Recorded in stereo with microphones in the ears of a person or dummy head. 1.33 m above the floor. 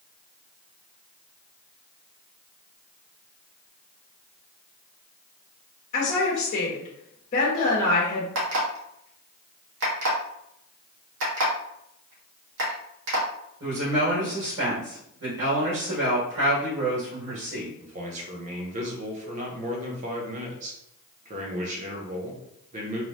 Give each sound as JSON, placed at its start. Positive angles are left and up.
{"t": 5.9, "sound": "a woman speaking", "side_deg": 40, "distance_m": 0.9}
{"t": 8.3, "sound": "an alarm clock", "side_deg": -70, "distance_m": 1.3}
{"t": 13.6, "sound": "a woman speaking", "side_deg": -55, "distance_m": 1.6}
{"t": 17.8, "sound": "a man speaking", "side_deg": -40, "distance_m": 0.9}